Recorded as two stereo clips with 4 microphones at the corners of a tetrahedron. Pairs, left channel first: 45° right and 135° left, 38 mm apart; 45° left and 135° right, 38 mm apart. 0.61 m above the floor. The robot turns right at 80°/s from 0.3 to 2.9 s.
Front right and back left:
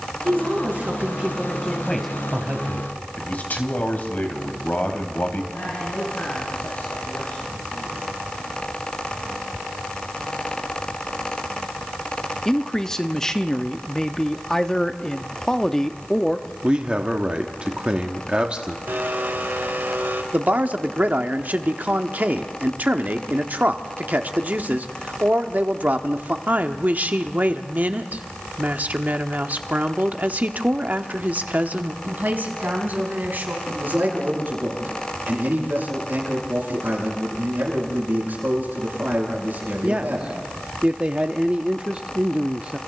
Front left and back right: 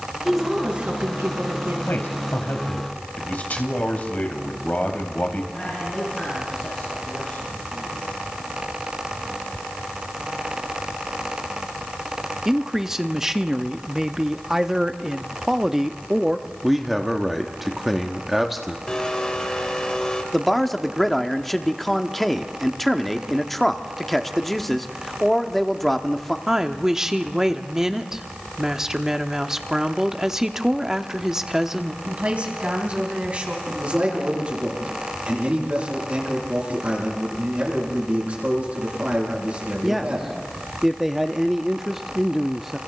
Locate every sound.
0.2 s a woman speaking: 130° left, 7 m; by 1.8 s 110° right, 7 m
1.9 s a man speaking: 30° left, 3 m; by 2.9 s 110° left, 3 m
3.2 s a man speaking: straight ahead, 3 m
5.5 s a man speaking: 15° right, 8 m
12.4 s a man speaking: 80° right, 0.9 m
16.6 s a man speaking: 145° left, 1.4 m
18.9 s a blender: 115° left, 2.5 m
20.3 s a man speaking: 130° left, 1.4 m
26.5 s a woman speaking: 155° left, 1.2 m
32.0 s a woman speaking: 170° left, 4 m
33.7 s a man speaking: 175° left, 9 m
39.8 s a man speaking: 150° left, 0.7 m